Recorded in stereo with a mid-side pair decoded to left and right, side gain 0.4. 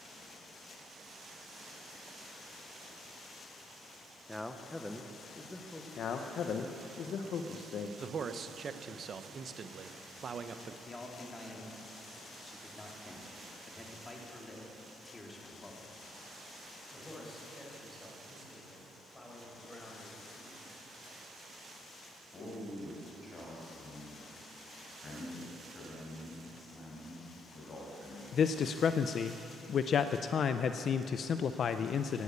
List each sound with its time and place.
4.3 s a man speaking: 15° left, 0.9 m; by 5.9 s 25° left, 1.8 m
6.0 s a man speaking: 70° left, 0.9 m
8.0 s a man speaking: 50° right, 1.1 m
10.9 s a man speaking: 25° left, 3.5 m
16.9 s a man speaking: 15° left, 6.5 m
22.3 s a man speaking: 45° left, 6.5 m
28.3 s a man speaking: 60° left, 0.5 m